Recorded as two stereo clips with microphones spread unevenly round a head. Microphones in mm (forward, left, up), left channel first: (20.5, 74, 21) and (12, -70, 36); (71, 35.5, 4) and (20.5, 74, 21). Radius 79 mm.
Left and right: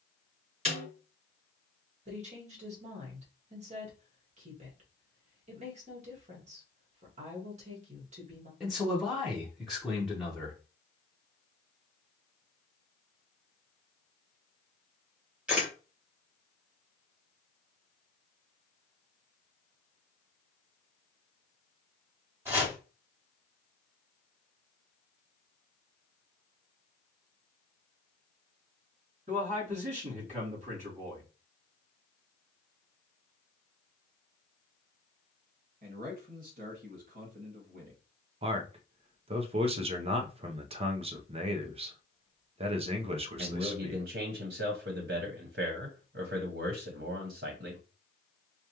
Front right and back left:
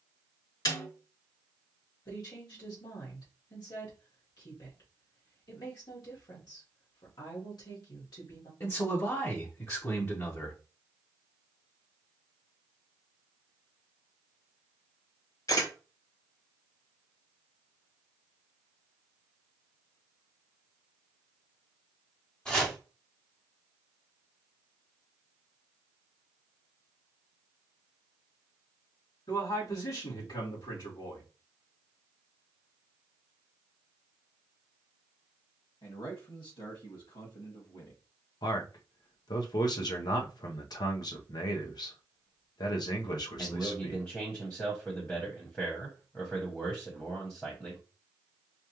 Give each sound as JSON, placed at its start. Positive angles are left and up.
{"t": 0.7, "sound": "a snare drum", "azimuth_deg": -50, "distance_m": 3.5}
{"t": 2.0, "sound": "a woman speaking", "azimuth_deg": -50, "distance_m": 1.7}
{"t": 8.6, "sound": "a man speaking", "azimuth_deg": -5, "distance_m": 1.0}
{"t": 15.5, "sound": "a camera shutter", "azimuth_deg": -15, "distance_m": 2.5}
{"t": 22.4, "sound": "chopping", "azimuth_deg": -135, "distance_m": 1.3}
{"t": 29.3, "sound": "a man speaking", "azimuth_deg": -50, "distance_m": 3.0}
{"t": 35.8, "sound": "a man speaking", "azimuth_deg": -60, "distance_m": 2.0}
{"t": 38.4, "sound": "a man speaking", "azimuth_deg": -45, "distance_m": 0.7}
{"t": 43.4, "sound": "a man speaking", "azimuth_deg": -120, "distance_m": 0.9}